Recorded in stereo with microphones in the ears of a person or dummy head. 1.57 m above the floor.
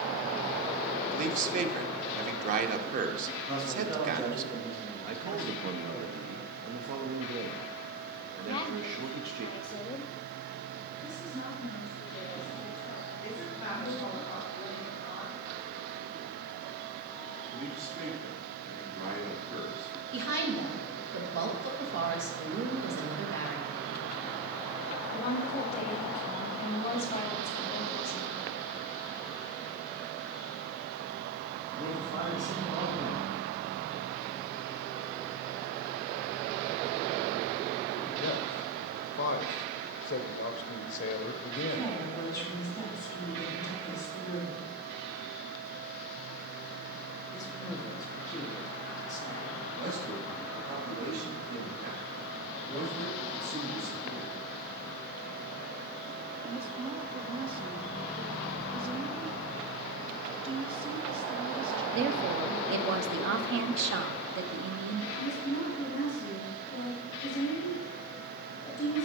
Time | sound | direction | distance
1.1 | a man speaking | 55° right (ahead or behind) | 0.8 m
3.5 | a man speaking | 15° right (ahead or behind) | 1.4 m
5.0 | a man speaking | 45° right (ahead or behind) | 0.6 m
8.5 | a woman speaking | 30° left (ahead or behind) | 0.6 m
11.0 | a woman speaking | 65° left (ahead or behind) | 1.4 m
13.2 | a woman speaking | 15° left (ahead or behind) | 3.5 m
17.5 | a man speaking | 65° right (ahead or behind) | 4 m
20.1 | a woman speaking | 55° right (ahead or behind) | 1.4 m
25.1 | a woman speaking | 40° left (ahead or behind) | 1.1 m
31.7 | a man speaking | 40° right (ahead or behind) | 1.7 m
38.2 | a man speaking | 70° left (ahead or behind) | 0.6 m
41.7 | a woman speaking | 20° left (ahead or behind) | 2.5 m
47.3 | a man speaking | 25° left (ahead or behind) | 0.8 m
49.8 | a man speaking | 65° right (ahead or behind) | 2 m
56.4 | a woman speaking | 40° right (ahead or behind) | 0.6 m
61.9 | a woman speaking | 70° right (ahead or behind) | 0.6 m
65.1 | a woman speaking | 60° left (ahead or behind) | 3.5 m